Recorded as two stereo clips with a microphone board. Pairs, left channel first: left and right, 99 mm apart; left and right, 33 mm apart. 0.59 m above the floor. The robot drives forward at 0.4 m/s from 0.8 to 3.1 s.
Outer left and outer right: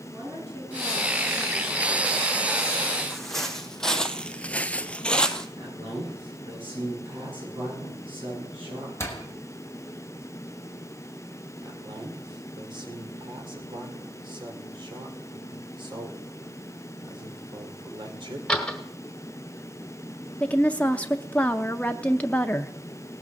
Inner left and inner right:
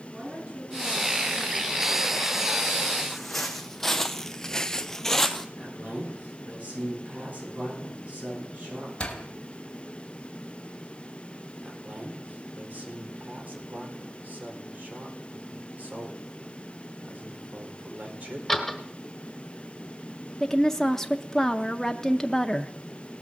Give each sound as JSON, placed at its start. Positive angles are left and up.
{"t": 0.1, "sound": "a woman speaking", "side_deg": -40, "distance_m": 9.0}
{"t": 3.1, "sound": "footsteps", "side_deg": 5, "distance_m": 2.0}
{"t": 5.6, "sound": "a man speaking", "side_deg": -55, "distance_m": 8.5}
{"t": 9.0, "sound": "a door slam", "side_deg": 25, "distance_m": 2.0}
{"t": 11.6, "sound": "a man speaking", "side_deg": -55, "distance_m": 2.5}
{"t": 18.5, "sound": "a door slam", "side_deg": 5, "distance_m": 1.6}
{"t": 20.4, "sound": "a woman speaking", "side_deg": 15, "distance_m": 0.6}